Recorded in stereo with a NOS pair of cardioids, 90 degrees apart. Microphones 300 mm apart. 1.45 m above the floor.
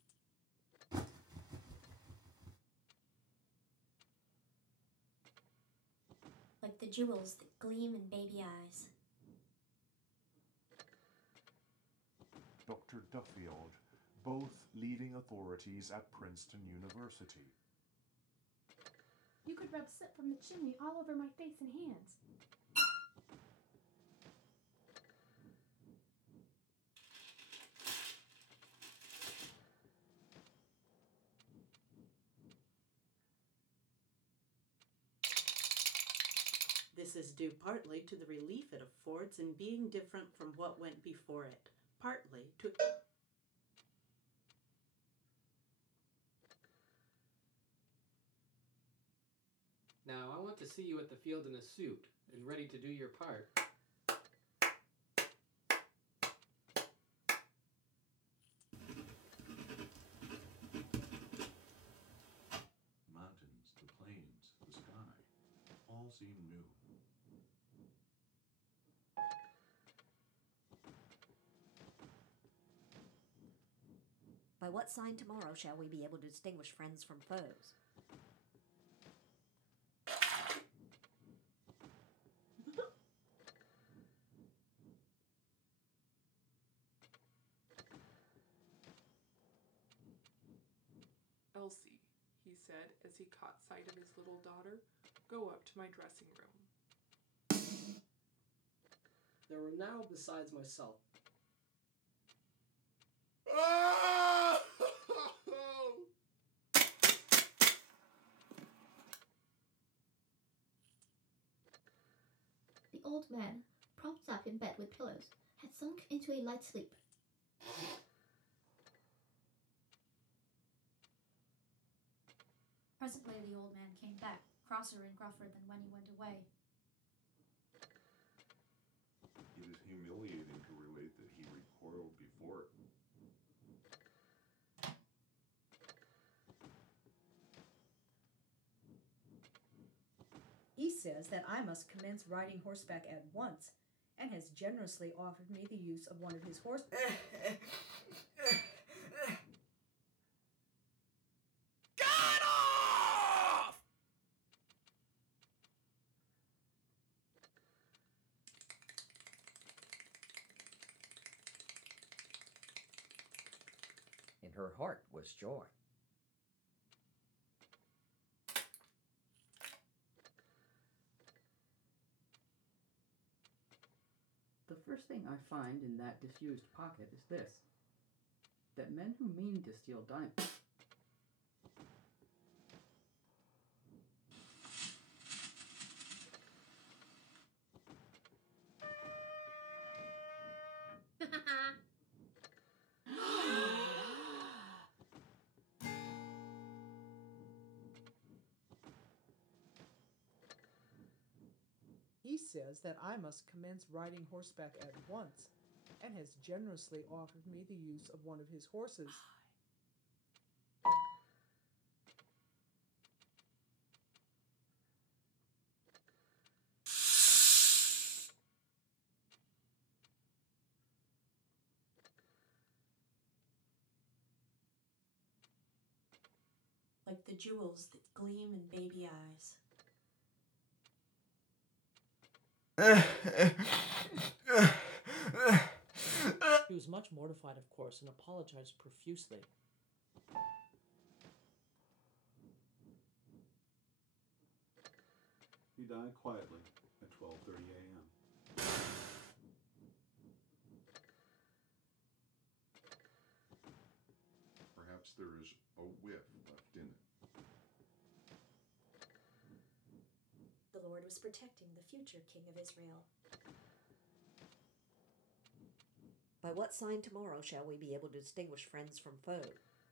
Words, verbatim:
Like the jewels that gleam in baby eyes. Doctor Duffield, both leading authorities at Princeton University. You could rub soot from the chimney all over my face and hands. This is due partly to the relief it affords in being different from what went before it, partly to... Now, I want to see you at the field in a suit and ready to do your part. Mountains, the plains, the sky, all seem new. By what sign tomorrow shall we be able to distinguish friends from foes? Elsie, he said as he caught sight of his little daughter, go up to my dressing room. There were now, besides myself, the old man, propped up in bed with pillows, had sunk into a light sleep. Presently the old man came back, crosser and gruffer than when he went away. It is humiliating to relate that he recoiled before it. He says that I must commence riding horseback at once, and has generously offered me the use of one of his horses. In her heart was joy. The first thing I find in that disused pocket is this, that men who mean to steal diamonds He says that I must commence riding horseback at once, and has generously offered me the use of one of his horses. Like the jewels that gleam in baby eyes. He was much mortified, of course, and apologized profusely. He died quietly at twelve thirty a.m. Perhaps there is a whiff left in it. The Lord was protecting the future king of Israel. By what sign tomorrow shall we be able to distinguish friends from foes?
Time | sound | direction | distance
0.9 | a bird | 15° right | 1.0 m
6.6 | a woman speaking | 55° right | 1.2 m
12.7 | a man speaking | 10° right | 0.8 m
19.5 | a woman speaking | 60° right | 0.8 m
22.8 | a violin | 25° right | 1.3 m
27.0 | tearing paper | 65° right | 1.4 m
35.2 | a rattle | 65° right | 0.5 m
36.9 | a woman speaking | 45° right | 1.0 m
42.8 | a cowbell | 30° right | 1.1 m
50.0 | a man speaking | 65° right | 1.0 m
53.6 | a clap | 35° right | 0.8 m
58.7 | writing | 50° right | 0.9 m
63.1 | a man speaking | 70° right | 1.4 m
69.2 | a piano | 55° right | 0.5 m
74.6 | a woman speaking | 60° right | 0.6 m
80.1 | a splash | 45° right | 0.7 m
82.6 | a giggle | 25° right | 0.7 m
91.5 | a woman speaking | 40° right | 0.9 m
97.5 | a snare drum | 30° right | 0.5 m
99.5 | a man speaking | 45° right | 0.9 m
103.5 | crying | 45° right | 0.8 m
106.7 | a gunshot | 70° right | 0.6 m
112.9 | a woman speaking | 15° right | 1.3 m
117.6 | a zipper | 65° right | 1.4 m
123.0 | a woman speaking | 55° right | 1.3 m
129.6 | a man speaking | 70° right | 1.4 m
134.8 | a microwave | 50° right | 0.6 m
140.8 | a woman speaking | 40° right | 1.2 m
146.9 | crying | 30° right | 1.2 m
148.4 | a violin | 55° right | 0.7 m
152.0 | a shout | 65° right | 0.6 m
158.5 | a finger snap | 45° right | 0.7 m
164.4 | a man speaking | 5° right | 0.6 m
168.5 | crushing | 65° right | 0.8 m
174.7 | a man speaking | 45° right | 0.8 m
180.4 | a snare drum | 45° right | 0.8 m
184.3 | a bird | 65° right | 1.4 m
188.8 | a trumpet | 25° left | 0.5 m
191.2 | laughter | 40° right | 0.7 m
193.1 | a gasp | 45° right | 0.8 m
195.8 | a guitar | 65° left | 0.5 m
202.2 | a woman speaking | 15° right | 0.5 m
209.1 | whispering | 45° right | 0.9 m
210.8 | a piano | 15° right | 1.1 m
216.9 | a hiss | 50° right | 0.8 m
227.1 | a woman speaking | 55° right | 1.3 m
232.8 | crying | 5° left | 0.5 m
236.7 | a woman speaking | 20° right | 0.6 m
240.3 | a piano | 65° right | 0.6 m
245.8 | a man speaking | 70° right | 0.9 m
248.6 | an explosion | 45° right | 0.6 m
254.8 | a man speaking | 55° right | 0.8 m
260.7 | a woman speaking | 40° right | 1.1 m
266.4 | a woman speaking | 25° right | 0.7 m